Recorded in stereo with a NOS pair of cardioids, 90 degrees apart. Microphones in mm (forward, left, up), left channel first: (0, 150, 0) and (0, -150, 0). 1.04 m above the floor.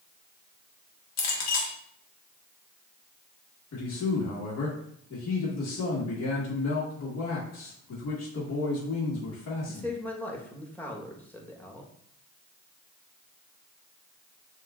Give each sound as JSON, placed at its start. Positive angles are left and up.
{"t": 1.2, "sound": "a clink", "azimuth_deg": 65, "distance_m": 1.3}
{"t": 3.7, "sound": "a man speaking", "azimuth_deg": 60, "distance_m": 1.7}
{"t": 9.7, "sound": "a man speaking", "azimuth_deg": 5, "distance_m": 1.2}